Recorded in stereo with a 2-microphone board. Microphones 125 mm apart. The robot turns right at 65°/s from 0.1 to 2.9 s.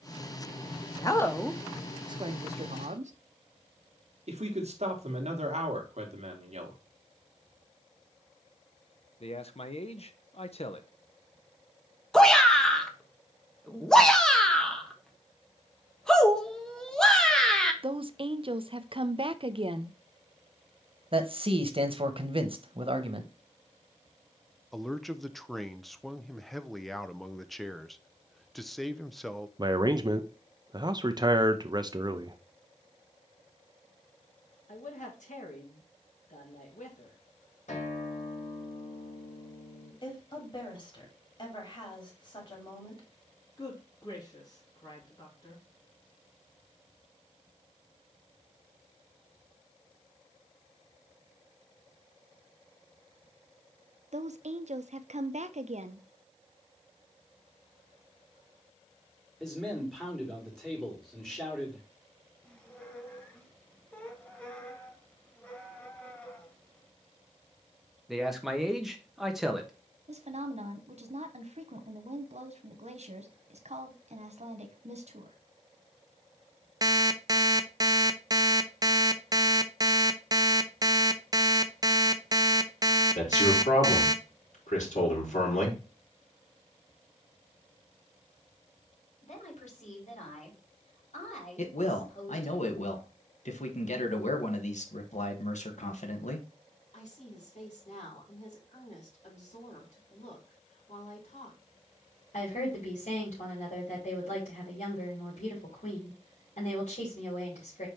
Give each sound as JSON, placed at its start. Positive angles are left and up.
{"t": 1.0, "sound": "a woman speaking", "azimuth_deg": 145, "distance_m": 0.8}
{"t": 4.3, "sound": "a man speaking", "side_deg": -60, "distance_m": 1.5}
{"t": 9.2, "sound": "a man speaking", "side_deg": 55, "distance_m": 0.8}
{"t": 12.1, "sound": "a shout", "side_deg": 5, "distance_m": 1.3}
{"t": 17.8, "sound": "a woman speaking", "side_deg": -45, "distance_m": 0.5}
{"t": 21.1, "sound": "a man speaking", "side_deg": -45, "distance_m": 0.9}
{"t": 24.7, "sound": "a man speaking", "side_deg": 0, "distance_m": 0.6}
{"t": 29.6, "sound": "a man speaking", "side_deg": -35, "distance_m": 0.6}
{"t": 34.7, "sound": "a man speaking", "side_deg": 85, "distance_m": 2.0}
{"t": 37.7, "sound": "a guitar", "side_deg": 75, "distance_m": 4.0}
{"t": 40.0, "sound": "a woman speaking", "side_deg": 40, "distance_m": 3.0}
{"t": 43.6, "sound": "a man speaking", "side_deg": 35, "distance_m": 2.5}
{"t": 54.1, "sound": "a woman speaking", "side_deg": -70, "distance_m": 0.6}
{"t": 59.4, "sound": "a man speaking", "side_deg": 5, "distance_m": 3.0}
{"t": 62.4, "sound": "a squeak", "side_deg": 10, "distance_m": 1.3}
{"t": 68.1, "sound": "a man speaking", "side_deg": 0, "distance_m": 1.2}
{"t": 70.1, "sound": "a woman speaking", "side_deg": -65, "distance_m": 1.1}
{"t": 76.8, "sound": "an alarm clock", "side_deg": -30, "distance_m": 0.6}
{"t": 83.2, "sound": "a man speaking", "side_deg": 75, "distance_m": 3.5}
{"t": 89.2, "sound": "a woman speaking", "side_deg": 70, "distance_m": 4.0}
{"t": 91.6, "sound": "a man speaking", "side_deg": 70, "distance_m": 1.5}
{"t": 96.9, "sound": "a woman speaking", "side_deg": 70, "distance_m": 4.0}
{"t": 102.3, "sound": "a woman speaking", "side_deg": 85, "distance_m": 3.5}